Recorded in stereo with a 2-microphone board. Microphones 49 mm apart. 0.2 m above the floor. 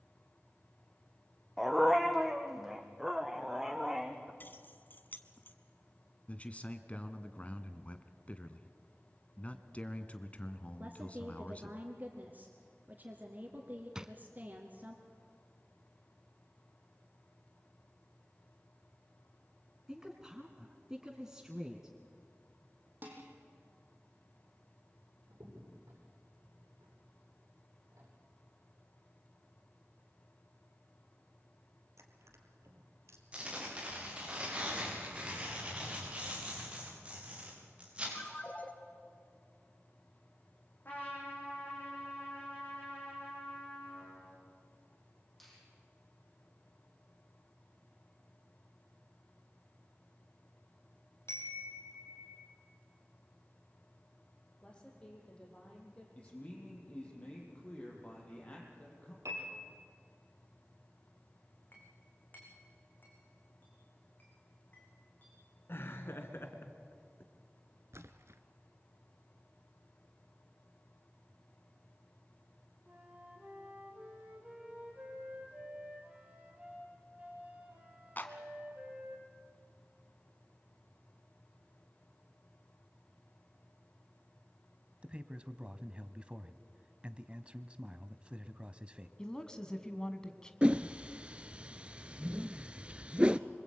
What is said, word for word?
Then she sank down on the ground and wept bitterly, not daring to return home Blessed until some hours had... Blessed be the divine goodness, which has enabled thee to withstand some... Think of Papa. Think of his strait. Blessed be the divine goodness. Its meaning is made clear by the act that accompanies. The papers were brought and held before him, and the answering smile that flitted across his face. He looks as if he wanted to kill.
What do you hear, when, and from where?
1.6 s a dog barking: centre (ahead or behind), 2 m; by 4.3 s 10° right (ahead or behind), 3.5 m
4.4 s keys jangling: 40° left (ahead or behind), 1.2 m
6.3 s a man speaking: 30° left (ahead or behind), 1.7 m
10.8 s a woman speaking: 35° right (ahead or behind), 2.5 m
13.9 s a drawer: 10° right (ahead or behind), 1.1 m
19.9 s a woman speaking: 10° right (ahead or behind), 2 m
23.0 s dishes clattering: 35° right (ahead or behind), 6 m
25.2 s a crack: 75° right (ahead or behind), 9.5 m
32.0 s crushing: 75° right (ahead or behind), 3 m
33.3 s tearing paper: 20° right (ahead or behind), 7 m
38.1 s a ringtone: 30° left (ahead or behind), 2.5 m
40.9 s a trumpet: 40° left (ahead or behind), 9 m
45.4 s a finger snap: 5° left (ahead or behind), 6 m
51.3 s a chime: 60° left (ahead or behind), 5 m
54.6 s a woman speaking: 20° left (ahead or behind), 7 m
56.1 s a man speaking: 25° left (ahead or behind), 8 m
59.2 s a piano: 65° right (ahead or behind), 5 m
61.7 s a clink: 35° left (ahead or behind), 7 m
65.7 s laughter: 50° left (ahead or behind), 2.5 m
67.9 s a splash: 65° right (ahead or behind), 1.4 m
72.9 s a flute: 25° right (ahead or behind), 4 m
78.2 s a clap: 35° left (ahead or behind), 1.9 m
85.0 s a man speaking: 20° right (ahead or behind), 1.1 m
89.2 s a woman speaking: 15° left (ahead or behind), 1.6 m
90.6 s a whoosh: 25° right (ahead or behind), 0.8 m